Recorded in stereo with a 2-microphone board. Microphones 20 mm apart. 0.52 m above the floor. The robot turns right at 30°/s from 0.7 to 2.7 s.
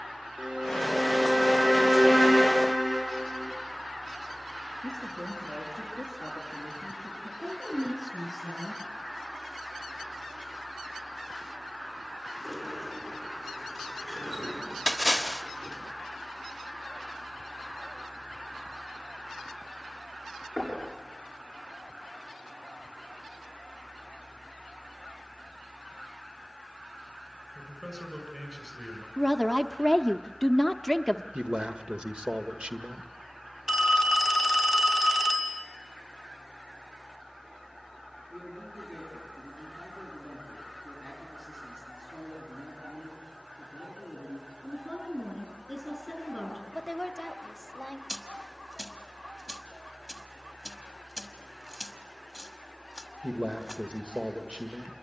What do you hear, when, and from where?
0.4 s a violin: 95° right, 5 m; by 3.5 s 35° right, 5 m
4.8 s a woman speaking: 45° right (ahead or behind), 6 m
7.4 s a woman speaking: centre (ahead or behind), 7 m
12.4 s a sliding door: 20° right (ahead or behind), 5 m
14.9 s a splash: 10° right (ahead or behind), 1.1 m
20.6 s knocking: 30° right (ahead or behind), 7.5 m
27.6 s a man speaking: 15° right (ahead or behind), 6.5 m
29.2 s a woman speaking: 5° left (ahead or behind), 0.7 m
31.3 s a man speaking: 60° right (ahead or behind), 1.4 m
33.7 s a phone ringing: 15° right (ahead or behind), 1.9 m
38.3 s a man speaking: 35° right (ahead or behind), 5.5 m
44.6 s a woman speaking: centre (ahead or behind), 6.5 m
46.7 s a woman speaking: 20° left (ahead or behind), 1.1 m
48.1 s a dropped coin: 25° right (ahead or behind), 1.4 m
53.2 s a man speaking: 60° right (ahead or behind), 1.8 m